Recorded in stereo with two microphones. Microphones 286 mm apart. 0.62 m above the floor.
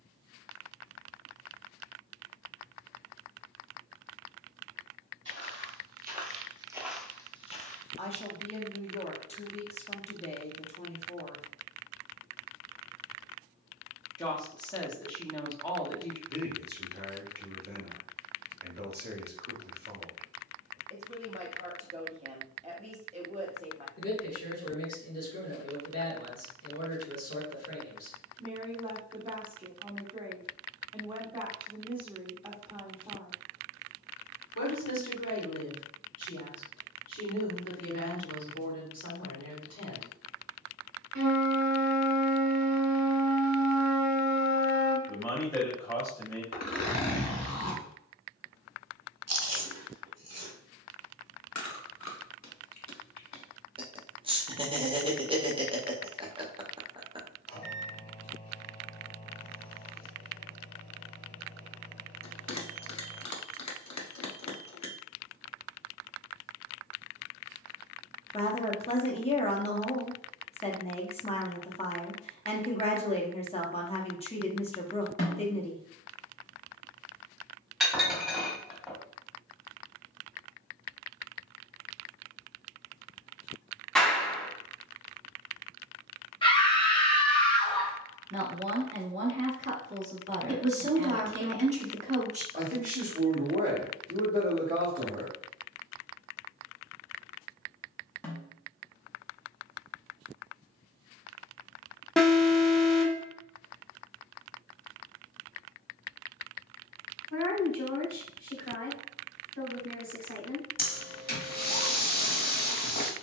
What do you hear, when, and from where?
5.2 s footsteps: 45° right (ahead or behind), 1.1 m; by 7.8 s 30° left (ahead or behind), 0.7 m
8.0 s a woman speaking: 20° left (ahead or behind), 0.8 m
14.2 s a woman speaking: 15° left (ahead or behind), 0.9 m
16.3 s a man speaking: 35° right (ahead or behind), 0.7 m
20.9 s a woman speaking: 25° right (ahead or behind), 0.7 m
24.0 s a man speaking: 55° left (ahead or behind), 1.7 m
28.4 s a woman speaking: 20° right (ahead or behind), 0.9 m
34.5 s a woman speaking: 60° left (ahead or behind), 1.5 m
41.1 s a flute: 75° right (ahead or behind), 0.7 m
45.1 s a man speaking: 10° left (ahead or behind), 1.3 m
46.5 s a zipper: 65° left (ahead or behind), 0.8 m
49.3 s chewing: 60° right (ahead or behind), 0.7 m
51.5 s chewing: 70° left (ahead or behind), 0.7 m
53.8 s laughter: 20° right (ahead or behind), 0.6 m
57.5 s a microwave: 45° left (ahead or behind), 1.9 m
62.2 s a bell: 70° left (ahead or behind), 0.6 m
68.3 s a woman speaking: 20° left (ahead or behind), 0.7 m
75.2 s a snare drum: 50° left (ahead or behind), 1.3 m
77.8 s dishes clattering: centre (ahead or behind), 1.3 m
84.0 s a clap: 5° left (ahead or behind), 1.2 m
86.4 s a scream: 15° left (ahead or behind), 0.7 m
88.3 s a woman speaking: 40° right (ahead or behind), 1.2 m
90.5 s a woman speaking: 25° right (ahead or behind), 0.9 m
92.5 s a man speaking: 30° right (ahead or behind), 0.9 m
98.2 s a snare drum: 5° left (ahead or behind), 0.9 m
102.2 s an alarm: centre (ahead or behind), 0.6 m
107.3 s a woman speaking: 65° left (ahead or behind), 1.6 m
110.8 s breathing: 30° left (ahead or behind), 0.8 m